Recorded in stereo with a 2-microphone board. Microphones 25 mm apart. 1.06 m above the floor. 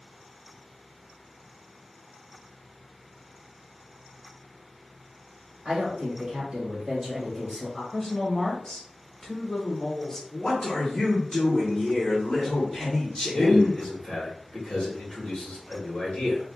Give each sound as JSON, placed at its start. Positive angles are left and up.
{"t": 5.7, "sound": "a woman speaking", "side_deg": -35, "distance_m": 1.2}
{"t": 7.9, "sound": "a woman speaking", "side_deg": 15, "distance_m": 0.9}
{"t": 10.3, "sound": "a man speaking", "side_deg": 35, "distance_m": 1.0}
{"t": 13.3, "sound": "a man speaking", "side_deg": 50, "distance_m": 1.1}